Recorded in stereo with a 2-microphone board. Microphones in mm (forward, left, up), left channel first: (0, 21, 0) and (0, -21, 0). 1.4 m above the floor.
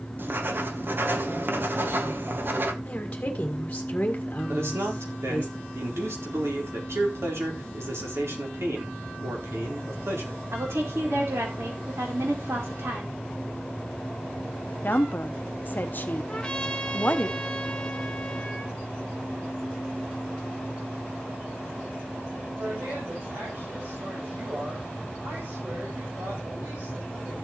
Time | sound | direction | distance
0.2 | writing | 55° right (ahead or behind) | 1.2 m
2.9 | a woman speaking | 25° left (ahead or behind) | 1.8 m
4.5 | a man speaking | 80° right | 4 m
10.5 | a woman speaking | 75° right (ahead or behind) | 4 m
14.8 | a woman speaking | 45° left (ahead or behind) | 0.8 m
16.3 | a trumpet | 15° left (ahead or behind) | 2.5 m
22.6 | a woman speaking | 85° right | 6.5 m